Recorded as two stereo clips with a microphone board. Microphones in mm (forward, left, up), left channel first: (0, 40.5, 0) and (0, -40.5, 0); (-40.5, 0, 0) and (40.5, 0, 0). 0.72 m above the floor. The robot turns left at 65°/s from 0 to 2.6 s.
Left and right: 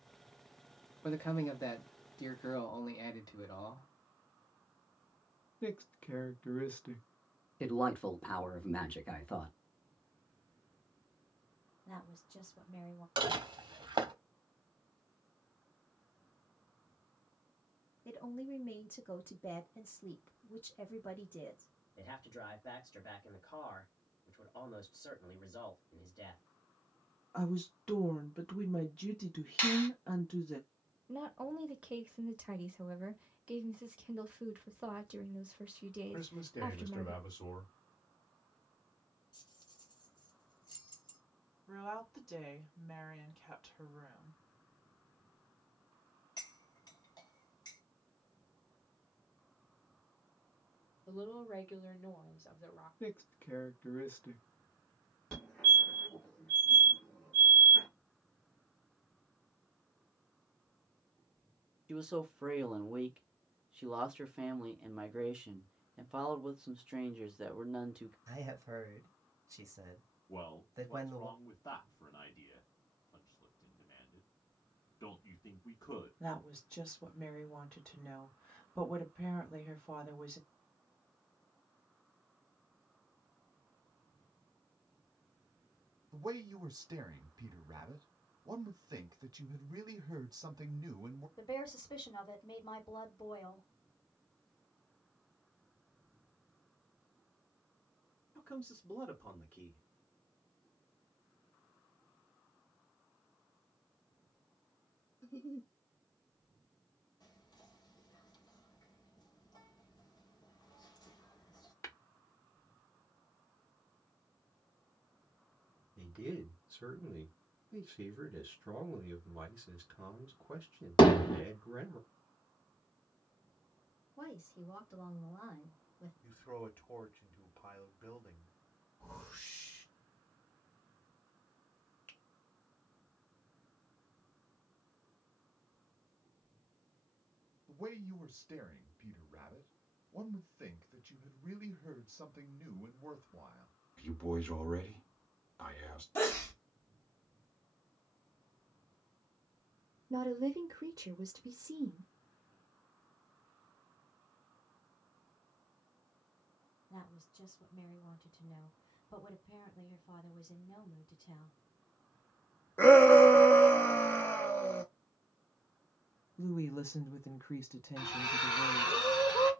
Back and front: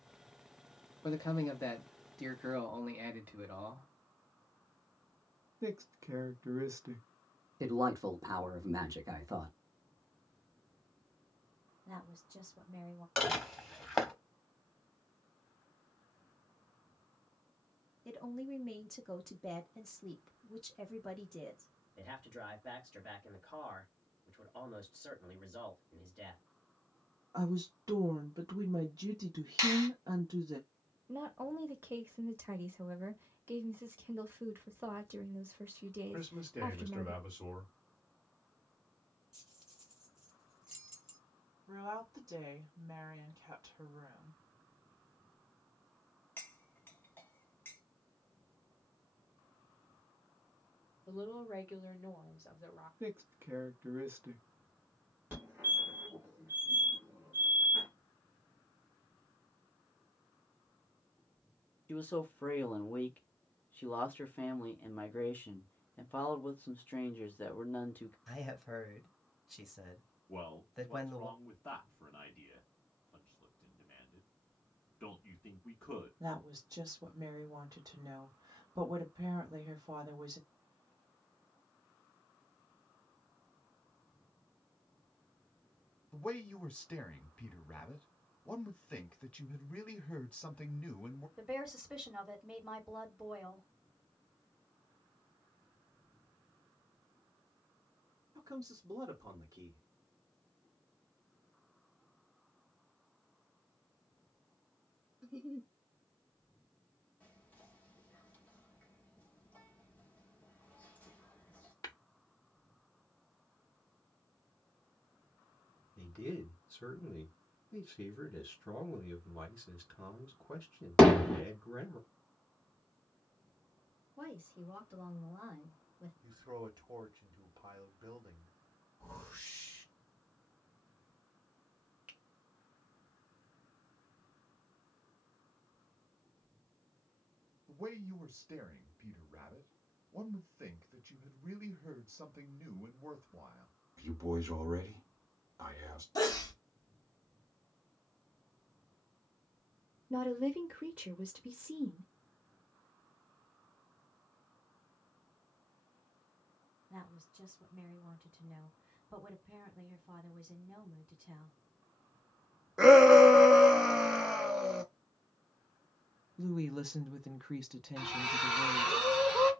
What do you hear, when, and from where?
1.0 s a man speaking: 165° left, 0.9 m; by 3.9 s 65° left, 0.9 m
5.6 s a man speaking: 25° left, 0.5 m
7.6 s a man speaking: 20° left, 0.7 m
11.9 s a woman speaking: 5° left, 1.0 m
13.2 s dishes clattering: 95° right, 0.7 m
18.1 s a woman speaking: 100° left, 0.7 m
22.0 s a man speaking: 100° left, 1.3 m
27.3 s a woman speaking: 15° left, 0.6 m
29.6 s a finger snap: 30° left, 1.2 m
31.1 s a woman speaking: 30° right, 0.8 m
36.1 s a man speaking: 80° left, 1.4 m
39.3 s keys jangling: 85° left, 1.0 m
41.7 s a woman speaking: straight ahead, 1.4 m
46.4 s cutlery clinking: 115° left, 0.6 m
51.1 s a woman speaking: 135° left, 1.3 m
53.0 s a man speaking: 40° left, 0.6 m
55.3 s a fire alarm: 25° left, 1.4 m
61.9 s a man speaking: 145° right, 0.7 m
68.3 s a man speaking: 90° right, 0.9 m
70.3 s a man speaking: 105° left, 1.0 m
76.2 s a woman speaking: 10° left, 0.9 m
86.1 s a man speaking: 105° right, 0.8 m
91.4 s a woman speaking: 80° left, 1.5 m
98.3 s a man speaking: 25° left, 1.0 m
105.2 s a giggle: 75° left, 0.5 m
107.2 s whispering: 110° left, 1.0 m
111.8 s tapping: 140° left, 0.7 m
116.0 s a man speaking: 140° right, 1.1 m
121.0 s hammering: 100° left, 0.9 m
124.2 s a woman speaking: 55° left, 1.4 m
126.2 s a man speaking: 25° left, 1.1 m
129.0 s a whoosh: 140° left, 1.1 m
132.1 s a finger snap: 55° left, 0.6 m
137.7 s a man speaking: 35° right, 0.7 m
144.0 s a man speaking: 20° left, 1.0 m
146.2 s a sneeze: 145° left, 1.0 m
150.1 s a woman speaking: 75° right, 0.6 m
156.9 s a woman speaking: 85° left, 1.6 m
162.8 s a shout: 70° left, 0.7 m
166.4 s a woman speaking: 80° left, 0.5 m
168.0 s a splash: 85° left, 1.5 m